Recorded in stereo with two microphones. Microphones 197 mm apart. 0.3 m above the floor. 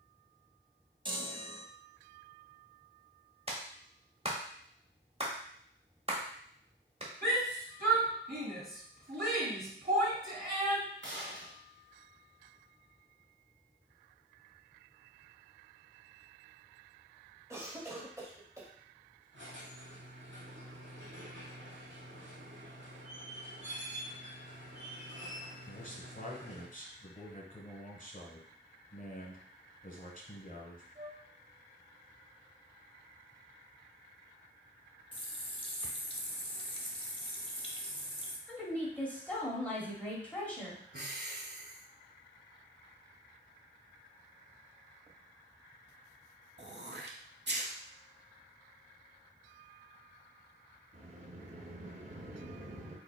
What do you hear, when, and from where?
1.1 s a chime: 25° right (ahead or behind), 0.6 m
3.5 s a clap: 30° right (ahead or behind), 1.1 m
7.2 s a shout: 55° right (ahead or behind), 1.6 m
11.0 s a gunshot: 65° right (ahead or behind), 1.9 m
17.5 s a cough: 15° right (ahead or behind), 1.2 m
19.3 s a squeak: 85° right, 1.6 m
25.7 s a man speaking: 45° left (ahead or behind), 1.2 m
30.9 s a flute: 75° right (ahead or behind), 2 m
35.1 s a running tap: 25° left (ahead or behind), 0.7 m
38.5 s a woman speaking: 10° left (ahead or behind), 1.4 m
40.9 s breathing: 55° right (ahead or behind), 1.0 m
46.6 s throat clearing: 60° right (ahead or behind), 0.7 m
50.9 s a sliding door: 45° right (ahead or behind), 0.9 m